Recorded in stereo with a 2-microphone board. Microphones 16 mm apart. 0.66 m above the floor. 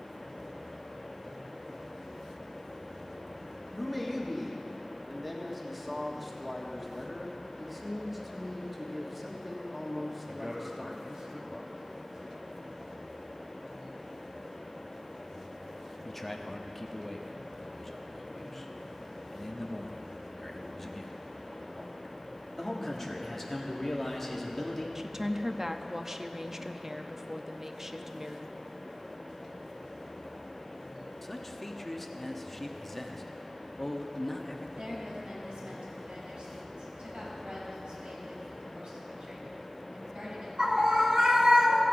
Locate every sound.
3.7 s a man speaking: 10° right (ahead or behind), 1.4 m
10.3 s a man speaking: 35° right (ahead or behind), 0.9 m
16.1 s a man speaking: 10° left (ahead or behind), 0.8 m
22.6 s a man speaking: 15° left (ahead or behind), 1.6 m
24.9 s a woman speaking: 25° right (ahead or behind), 0.5 m
31.2 s a man speaking: 10° left (ahead or behind), 0.8 m
34.8 s a woman speaking: 65° right (ahead or behind), 4 m
40.6 s a scream: 65° right (ahead or behind), 3.5 m